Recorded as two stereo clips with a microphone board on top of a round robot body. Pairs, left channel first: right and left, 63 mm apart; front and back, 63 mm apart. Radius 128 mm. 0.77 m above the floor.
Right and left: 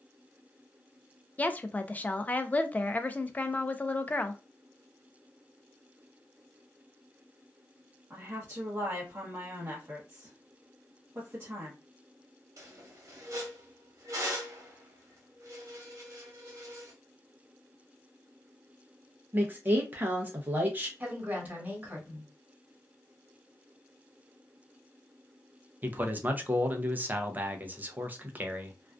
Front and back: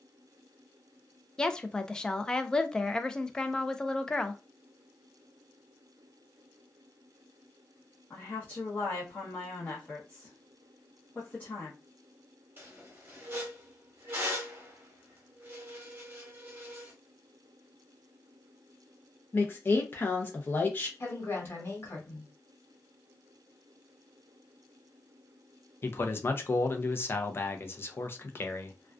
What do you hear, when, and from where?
1.4 s a woman speaking: 65° right, 0.5 m
8.1 s a woman speaking: 45° left, 0.8 m
12.6 s a squeak: 125° left, 0.8 m
19.3 s a woman speaking: 40° left, 0.7 m
21.0 s a woman speaking: 35° left, 1.6 m
25.8 s a man speaking: 35° left, 0.6 m